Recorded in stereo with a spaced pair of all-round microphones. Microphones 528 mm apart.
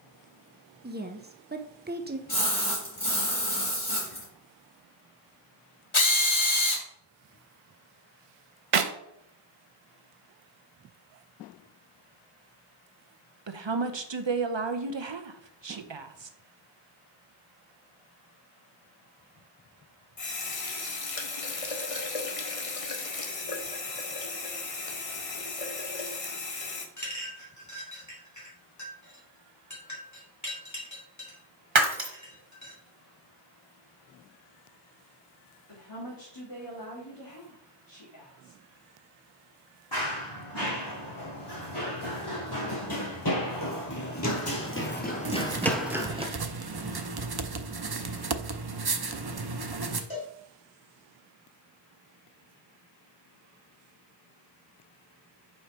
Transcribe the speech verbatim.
Yes, but they do. But how much do they allow you to have? She asked. How much do they allow you to have? She asked.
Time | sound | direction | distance
0.8 | a woman speaking | 20° right (ahead or behind) | 0.6 m
2.3 | a splash | 70° left (ahead or behind) | 3.5 m
5.9 | a drill | 60° left (ahead or behind) | 1.1 m
8.7 | a clap | 70° right (ahead or behind) | 0.7 m
13.5 | a woman speaking | 55° right (ahead or behind) | 0.8 m
20.2 | a running tap | 85° left | 0.9 m
27.0 | a clink | 30° left (ahead or behind) | 1.9 m
31.8 | breaking glass | 60° right (ahead or behind) | 1.4 m
35.7 | a woman speaking | 50° left (ahead or behind) | 2.0 m
39.9 | running footsteps | 50° left (ahead or behind) | 3 m
45.2 | writing | 45° right (ahead or behind) | 0.7 m
50.1 | a cowbell | 55° left (ahead or behind) | 2.5 m